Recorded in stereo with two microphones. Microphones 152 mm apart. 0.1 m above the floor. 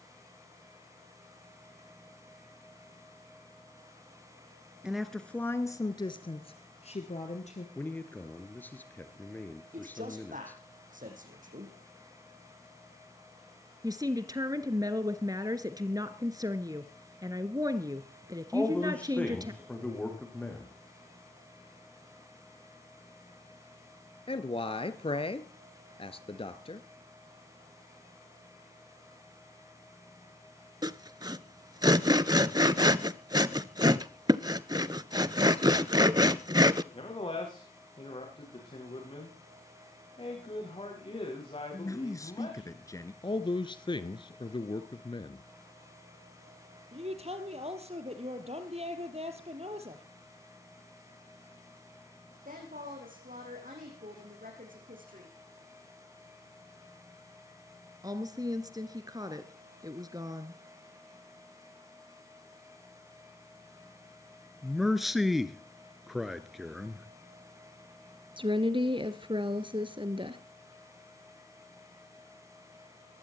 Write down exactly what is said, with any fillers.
And after flying some distance, she brought him to her. When he had gone, Missus Peck remained for some minutes. It's just that, said Sergeant. You seem determined to meddle with matters that do not concern you, and I warn you that if you All do not change your temper... All those things are the work of men. And why, pray? Asked the doctor. Nevertheless, interrupted the Tin Woodman, a good heart is, I believe, Now you speak much. of it, Jenny. All those things are the work of men. You tell me also that you're Don Diego de Espinosa. Then followed a slaughter unequaled in the records of history. Almost the instant he caught it, it was gone. Mercy! Cried Karen. Serenity of paralysis and death.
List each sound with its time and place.
4.8 s a woman speaking: 5° right (ahead or behind), 1.4 m; by 7.7 s 50° left (ahead or behind), 2.5 m
7.8 s a man speaking: 10° left (ahead or behind), 1.7 m
9.7 s a man speaking: 60° right (ahead or behind), 4.5 m
13.8 s a woman speaking: 25° right (ahead or behind), 1.1 m
18.5 s a man speaking: 10° left (ahead or behind), 6 m
24.3 s a man speaking: 40° left (ahead or behind), 1.4 m
30.8 s sawing: 25° right (ahead or behind), 0.6 m
36.9 s a man speaking: 35° left (ahead or behind), 9 m
41.7 s a man speaking: 20° left (ahead or behind), 1.2 m
43.2 s a man speaking: 30° left (ahead or behind), 1.2 m
46.9 s a woman speaking: 45° right (ahead or behind), 2.5 m
52.5 s a woman speaking: 65° right (ahead or behind), 6 m
58.0 s a woman speaking: 25° right (ahead or behind), 1.5 m
64.6 s a man speaking: centre (ahead or behind), 1.1 m
68.4 s a woman speaking: 35° right (ahead or behind), 1.3 m